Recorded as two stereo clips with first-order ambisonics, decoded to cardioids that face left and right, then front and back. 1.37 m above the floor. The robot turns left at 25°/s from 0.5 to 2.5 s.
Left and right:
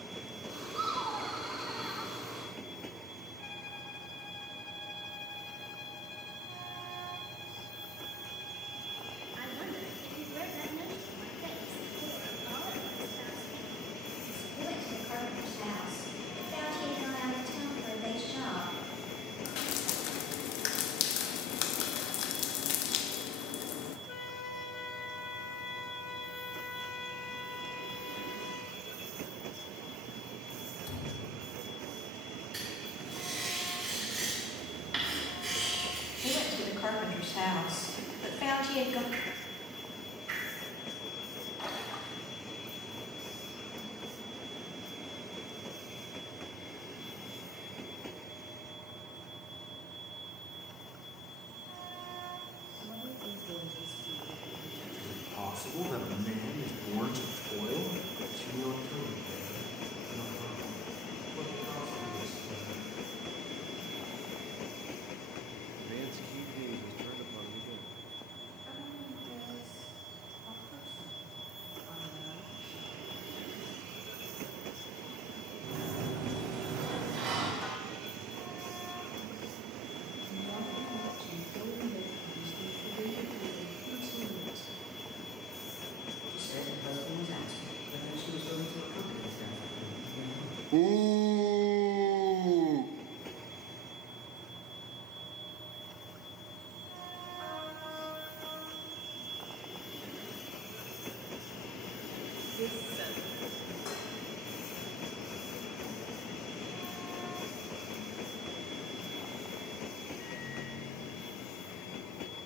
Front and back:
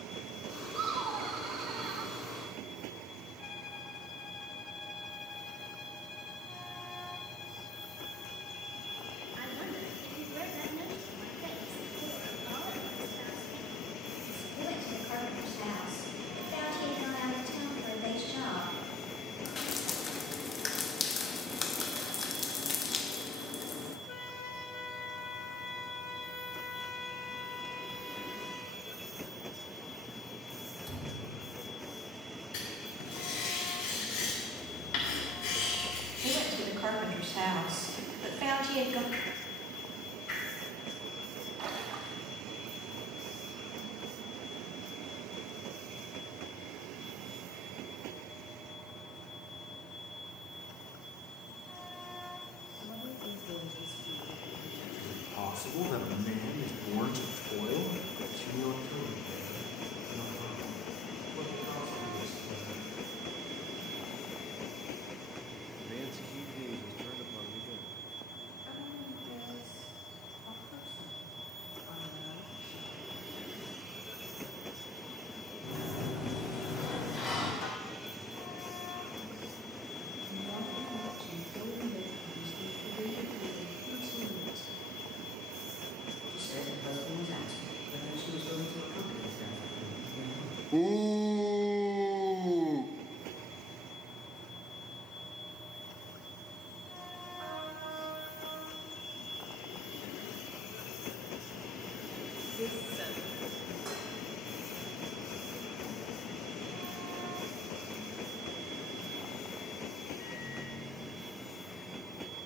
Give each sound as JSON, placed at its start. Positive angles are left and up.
{"t": 0.8, "sound": "laughter", "azimuth_deg": -145, "distance_m": 0.7}
{"t": 3.4, "sound": "a violin", "azimuth_deg": 45, "distance_m": 1.6}
{"t": 9.3, "sound": "a woman speaking", "azimuth_deg": -135, "distance_m": 1.7}
{"t": 14.6, "sound": "a woman speaking", "azimuth_deg": 10, "distance_m": 5.0}
{"t": 19.4, "sound": "dripping", "azimuth_deg": 70, "distance_m": 0.6}
{"t": 24.1, "sound": "a flute", "azimuth_deg": 40, "distance_m": 1.3}
{"t": 30.9, "sound": "a thud", "azimuth_deg": 85, "distance_m": 2.0}
{"t": 32.5, "sound": "writing", "azimuth_deg": -20, "distance_m": 4.0}
{"t": 36.2, "sound": "a woman speaking", "azimuth_deg": 145, "distance_m": 3.5}
{"t": 39.1, "sound": "a whoosh", "azimuth_deg": -60, "distance_m": 4.5}
{"t": 41.6, "sound": "a splash", "azimuth_deg": -175, "distance_m": 1.1}
{"t": 52.8, "sound": "a woman speaking", "azimuth_deg": -30, "distance_m": 1.2}
{"t": 55.0, "sound": "a man speaking", "azimuth_deg": 5, "distance_m": 1.4}
{"t": 58.8, "sound": "a man speaking", "azimuth_deg": 5, "distance_m": 5.0}
{"t": 65.8, "sound": "a man speaking", "azimuth_deg": -100, "distance_m": 0.6}
{"t": 68.7, "sound": "a woman speaking", "azimuth_deg": -20, "distance_m": 1.2}
{"t": 75.6, "sound": "a sliding door", "azimuth_deg": -70, "distance_m": 3.0}
{"t": 77.6, "sound": "a snare drum", "azimuth_deg": 10, "distance_m": 3.0}
{"t": 80.3, "sound": "a woman speaking", "azimuth_deg": -100, "distance_m": 2.0}
{"t": 86.3, "sound": "a man speaking", "azimuth_deg": 60, "distance_m": 6.0}
{"t": 90.7, "sound": "a shout", "azimuth_deg": -95, "distance_m": 0.5}
{"t": 97.4, "sound": "a trumpet", "azimuth_deg": -165, "distance_m": 2.5}
{"t": 102.5, "sound": "a woman speaking", "azimuth_deg": -85, "distance_m": 2.0}
{"t": 103.8, "sound": "dishes clattering", "azimuth_deg": 115, "distance_m": 1.8}
{"t": 110.2, "sound": "a microwave", "azimuth_deg": 55, "distance_m": 3.0}